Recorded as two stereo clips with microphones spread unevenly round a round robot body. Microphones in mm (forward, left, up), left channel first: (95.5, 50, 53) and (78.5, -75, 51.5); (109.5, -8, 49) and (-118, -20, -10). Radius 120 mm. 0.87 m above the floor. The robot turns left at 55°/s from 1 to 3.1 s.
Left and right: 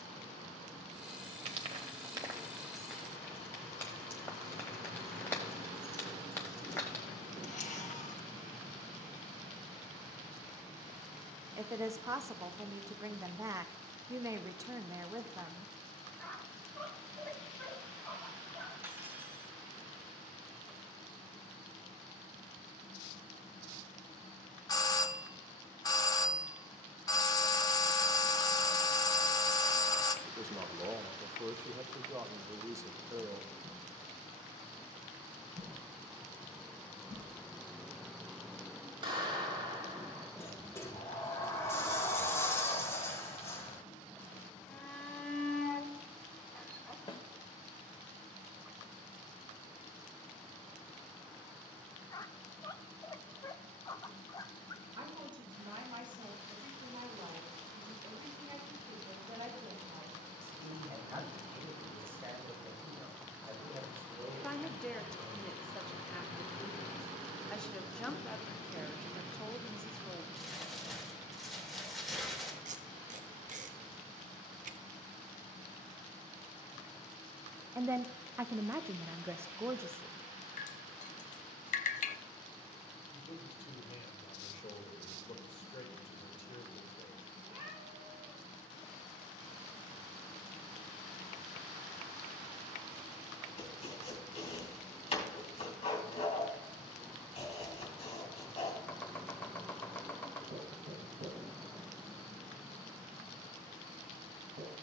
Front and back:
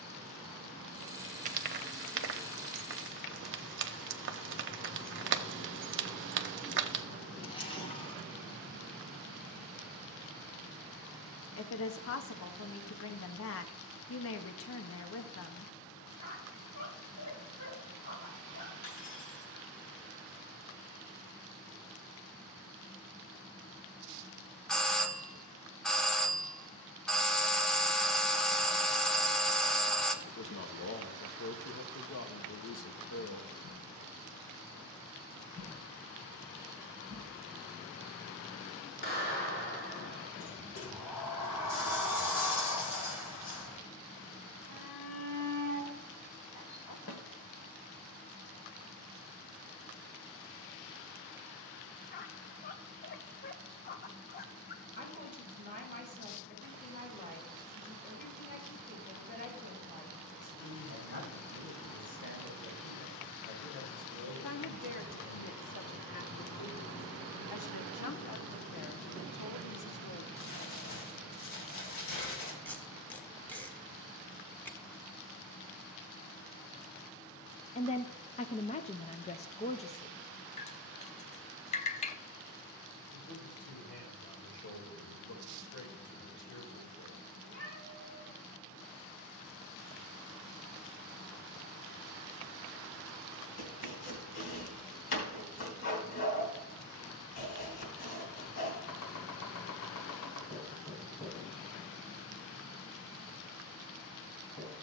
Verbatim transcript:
If it is possible for me to bring them back, you may return there with them. It is not law, but virtue has forgotten the use of pearl. If I had dared to commit such an act of wickedness, I should have jumped out of the carriage and have told Missus Roby. And then I can imagine that I'm dressed gorgeously. With the two hands on her shoulder, he looked straight into her tearful face.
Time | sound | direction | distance
1.4 | frying | 115° right | 0.7 m
7.4 | a camera shutter | 80° left | 1.2 m
11.6 | a woman speaking | 30° right | 0.9 m
16.2 | a squeak | straight ahead | 6 m
18.8 | cutlery clinking | 25° right | 3 m
24.7 | a doorbell | 115° left | 0.7 m
30.2 | a man speaking | 35° right | 1.0 m
33.6 | a whoosh | 25° right | 4.5 m
39.0 | a clap | 45° right | 4 m
40.4 | a sliding door | 15° left | 5.5 m
44.7 | a shout | straight ahead | 2.5 m
47.1 | a snare drum | 30° left | 1.7 m
52.1 | a squeak | 25° left | 0.6 m
55.0 | a woman speaking | 45° right | 5.5 m
60.4 | a man speaking | 25° right | 5 m
64.3 | a woman speaking | straight ahead | 1.4 m
70.4 | crumpling | 5° right | 3 m
72.7 | tape being pulled | 75° right | 1.0 m
77.8 | a woman speaking | 55° right | 0.6 m
80.6 | dripping | 60° left | 0.6 m
83.1 | a man speaking | 40° left | 2.5 m
87.4 | a cat meowing | 35° right | 5.5 m
93.6 | chopping | 40° left | 3 m
98.9 | chopping | 5° left | 2.0 m
100.5 | knocking | 80° right | 4 m